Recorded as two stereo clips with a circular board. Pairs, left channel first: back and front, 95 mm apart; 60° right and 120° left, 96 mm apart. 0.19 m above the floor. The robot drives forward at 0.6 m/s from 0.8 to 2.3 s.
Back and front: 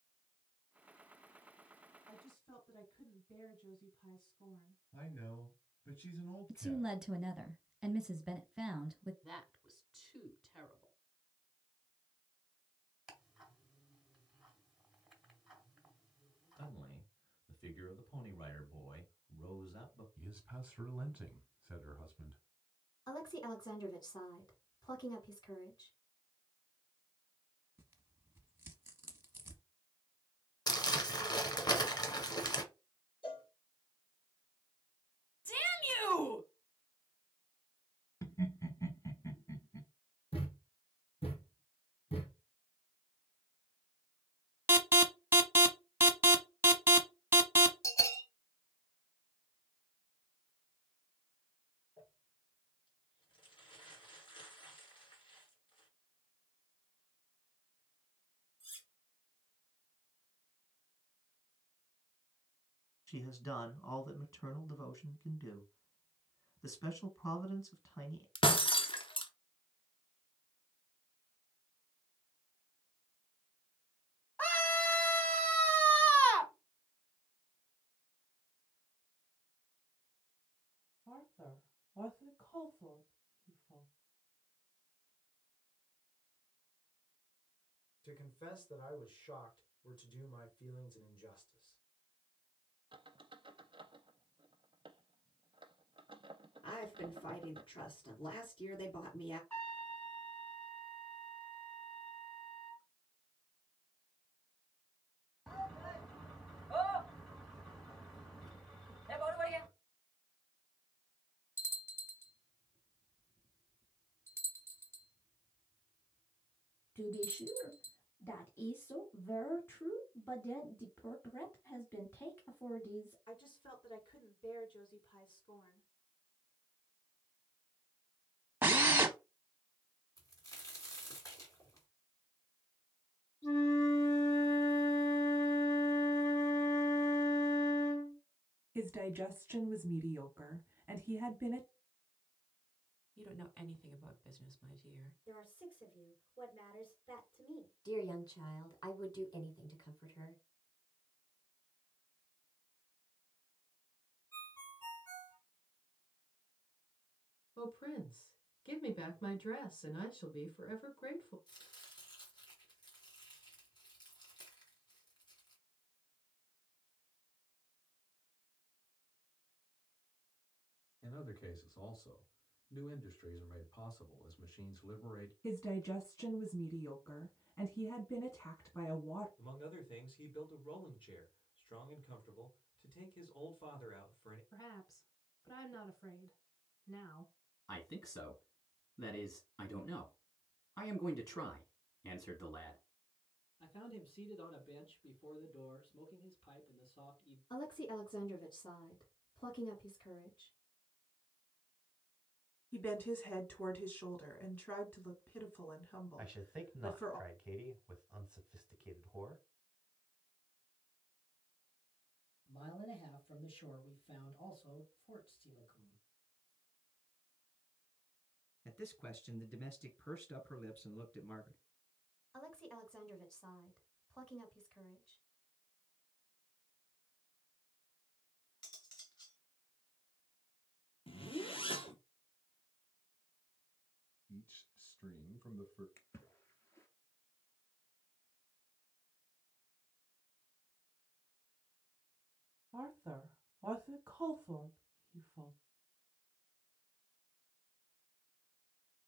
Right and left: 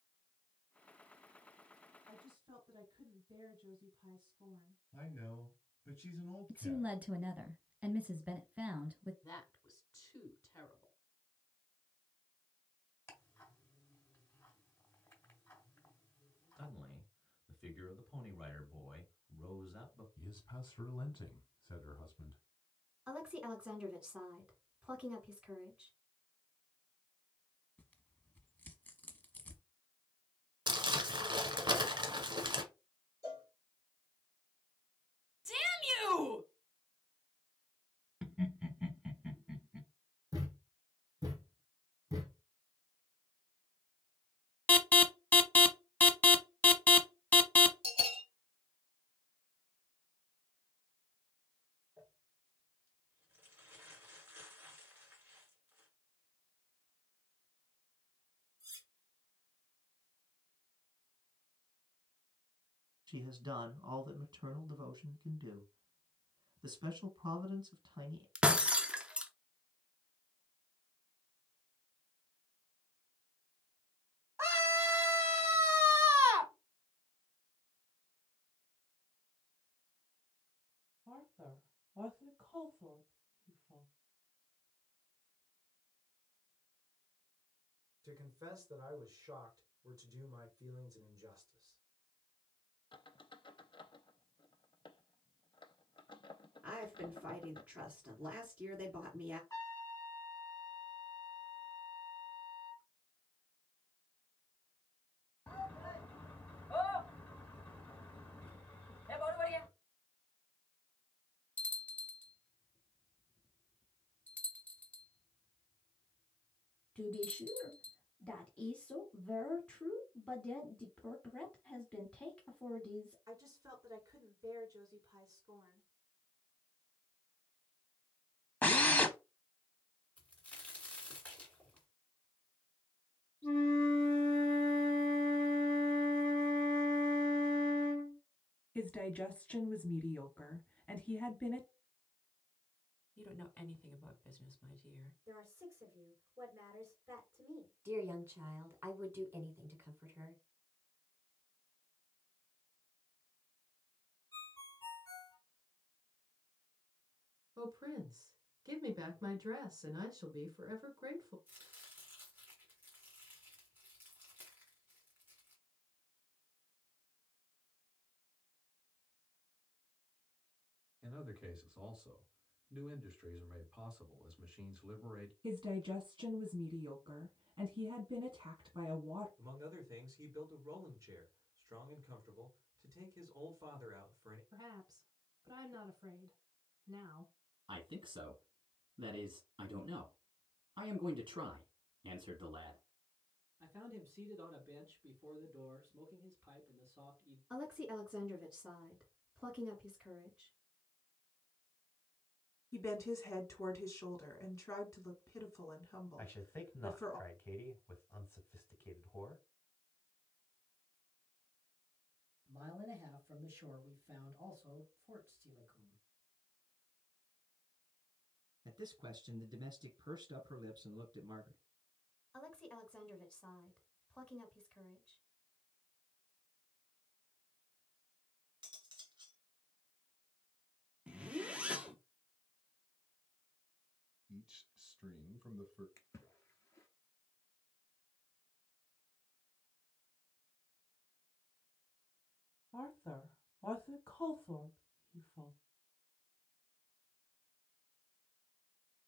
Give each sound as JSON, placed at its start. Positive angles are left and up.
{"t": 2.1, "sound": "a woman speaking", "azimuth_deg": 150, "distance_m": 2.5}
{"t": 4.9, "sound": "a man speaking", "azimuth_deg": -115, "distance_m": 3.0}
{"t": 6.5, "sound": "a woman speaking", "azimuth_deg": 75, "distance_m": 1.0}
{"t": 9.2, "sound": "a woman speaking", "azimuth_deg": -95, "distance_m": 1.4}
{"t": 13.1, "sound": "ticking", "azimuth_deg": -95, "distance_m": 1.8}
{"t": 16.6, "sound": "a man speaking", "azimuth_deg": -145, "distance_m": 2.5}
{"t": 20.2, "sound": "a man speaking", "azimuth_deg": -85, "distance_m": 1.4}
{"t": 23.1, "sound": "a woman speaking", "azimuth_deg": -165, "distance_m": 2.0}
{"t": 27.8, "sound": "tearing paper", "azimuth_deg": -20, "distance_m": 1.0}
{"t": 30.7, "sound": "crumpling", "azimuth_deg": 145, "distance_m": 1.1}
{"t": 33.2, "sound": "a cowbell", "azimuth_deg": 170, "distance_m": 3.0}
{"t": 35.5, "sound": "a shout", "azimuth_deg": -160, "distance_m": 1.0}
{"t": 38.2, "sound": "laughter", "azimuth_deg": -160, "distance_m": 1.3}
{"t": 40.3, "sound": "a thud", "azimuth_deg": 170, "distance_m": 1.8}
{"t": 44.7, "sound": "an alarm", "azimuth_deg": -20, "distance_m": 0.9}
{"t": 47.8, "sound": "a bell", "azimuth_deg": 120, "distance_m": 0.8}
{"t": 52.0, "sound": "crumpling", "azimuth_deg": -175, "distance_m": 2.5}
{"t": 58.6, "sound": "cutlery clinking", "azimuth_deg": 180, "distance_m": 3.0}
{"t": 63.1, "sound": "a man speaking", "azimuth_deg": 135, "distance_m": 1.9}
{"t": 68.3, "sound": "breaking glass", "azimuth_deg": -160, "distance_m": 0.6}
{"t": 74.4, "sound": "a scream", "azimuth_deg": 130, "distance_m": 1.4}
{"t": 81.1, "sound": "a woman speaking", "azimuth_deg": 170, "distance_m": 1.6}
{"t": 88.0, "sound": "a man speaking", "azimuth_deg": 165, "distance_m": 3.0}
{"t": 92.9, "sound": "a squeak", "azimuth_deg": -30, "distance_m": 0.5}
{"t": 96.6, "sound": "a woman speaking", "azimuth_deg": -170, "distance_m": 2.5}
{"t": 99.5, "sound": "a trumpet", "azimuth_deg": -110, "distance_m": 2.0}
{"t": 105.5, "sound": "a shout", "azimuth_deg": -95, "distance_m": 1.1}
{"t": 111.6, "sound": "a bell", "azimuth_deg": -125, "distance_m": 1.1}
{"t": 117.0, "sound": "a woman speaking", "azimuth_deg": -130, "distance_m": 1.3}
{"t": 123.3, "sound": "a woman speaking", "azimuth_deg": 170, "distance_m": 2.5}
{"t": 128.6, "sound": "a drill", "azimuth_deg": -25, "distance_m": 0.9}
{"t": 130.2, "sound": "a crack", "azimuth_deg": -135, "distance_m": 2.0}
{"t": 133.4, "sound": "a flute", "azimuth_deg": -125, "distance_m": 2.5}
{"t": 138.8, "sound": "a woman speaking", "azimuth_deg": -10, "distance_m": 1.2}
{"t": 143.2, "sound": "a woman speaking", "azimuth_deg": -105, "distance_m": 1.2}
{"t": 145.3, "sound": "a woman speaking", "azimuth_deg": 180, "distance_m": 3.0}
{"t": 147.8, "sound": "a woman speaking", "azimuth_deg": 175, "distance_m": 1.9}
{"t": 154.3, "sound": "a ringtone", "azimuth_deg": -115, "distance_m": 2.5}
{"t": 157.6, "sound": "a woman speaking", "azimuth_deg": 165, "distance_m": 2.0}
{"t": 161.5, "sound": "chopping", "azimuth_deg": -175, "distance_m": 2.0}
{"t": 171.0, "sound": "a man speaking", "azimuth_deg": -160, "distance_m": 2.5}
{"t": 175.4, "sound": "a woman speaking", "azimuth_deg": 130, "distance_m": 2.0}
{"t": 179.4, "sound": "a man speaking", "azimuth_deg": 170, "distance_m": 2.5}
{"t": 184.5, "sound": "a woman speaking", "azimuth_deg": 145, "distance_m": 1.8}
{"t": 187.7, "sound": "a man speaking", "azimuth_deg": 135, "distance_m": 2.0}
{"t": 193.6, "sound": "a man speaking", "azimuth_deg": -175, "distance_m": 3.0}
{"t": 197.5, "sound": "a woman speaking", "azimuth_deg": -160, "distance_m": 2.0}
{"t": 202.7, "sound": "a woman speaking", "azimuth_deg": -110, "distance_m": 2.0}
{"t": 206.2, "sound": "a man speaking", "azimuth_deg": -65, "distance_m": 1.6}
{"t": 212.5, "sound": "a man speaking", "azimuth_deg": -175, "distance_m": 3.0}
{"t": 218.7, "sound": "a man speaking", "azimuth_deg": 120, "distance_m": 1.6}
{"t": 222.3, "sound": "a woman speaking", "azimuth_deg": -115, "distance_m": 1.4}
{"t": 228.6, "sound": "cutlery clinking", "azimuth_deg": 145, "distance_m": 1.6}
{"t": 231.1, "sound": "a zipper", "azimuth_deg": -160, "distance_m": 0.7}
{"t": 234.3, "sound": "a man speaking", "azimuth_deg": -165, "distance_m": 1.4}
{"t": 236.0, "sound": "a splash", "azimuth_deg": -120, "distance_m": 1.0}
{"t": 242.7, "sound": "a woman speaking", "azimuth_deg": -45, "distance_m": 1.0}